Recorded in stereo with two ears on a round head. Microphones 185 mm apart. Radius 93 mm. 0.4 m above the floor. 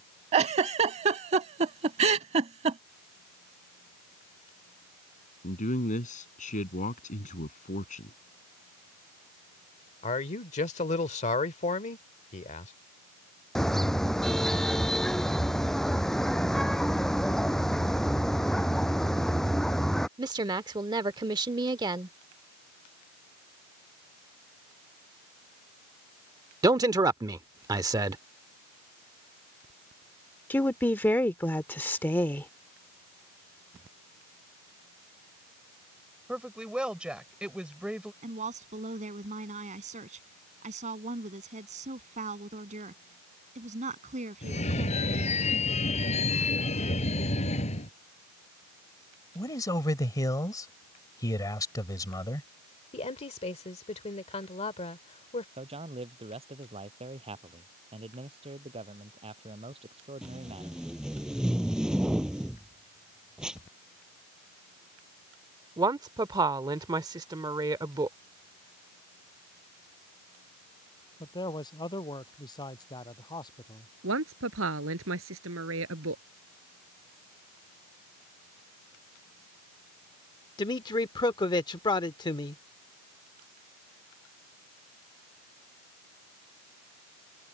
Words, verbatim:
In doing this, she had walked into a fortune. "Are you just a little sorry for me?" he asked. Mister Max will never commission me again. "Don't interrupt me," I said. "You would be very glad to stay." "Perfectly well, Jack. It was brave." And whilst below there with mine eye I searched, I saw one with his head so foul with ordure, it was not clear if he had come. "What is over the hills?" he had asked of his mother. The empty spaces between the candelabra were... So John lived the rest of his life very happily, and administered the government after a most extraordinary manner. Once Papa lent my sister Maria a book. But there was other work besides that at the hospital. Once Papa lent my sister Maria a book. Dmitri Prokofiev brought it to me.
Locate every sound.
0.3 s a giggle: 35° right (ahead or behind)
5.4 s a man speaking: 40° left (ahead or behind)
10.0 s a man speaking: 35° left (ahead or behind)
13.6 s a car horn: centre (ahead or behind)
20.2 s a woman speaking: 20° right (ahead or behind)
26.6 s a man speaking: 20° right (ahead or behind)
30.5 s a woman speaking: 10° left (ahead or behind)
36.3 s a woman speaking: 5° right (ahead or behind)
38.2 s a woman speaking: 40° right (ahead or behind)
44.4 s a phone ringing: 35° left (ahead or behind)
49.4 s a man speaking: 20° left (ahead or behind)
52.9 s a woman speaking: 30° left (ahead or behind)
55.6 s a man speaking: 30° right (ahead or behind)
60.2 s tape being pulled: 5° right (ahead or behind)
65.8 s a woman speaking: 20° right (ahead or behind)
71.2 s a man speaking: 20° left (ahead or behind)
74.0 s a woman speaking: 75° right (ahead or behind)
80.6 s a man speaking: 20° left (ahead or behind)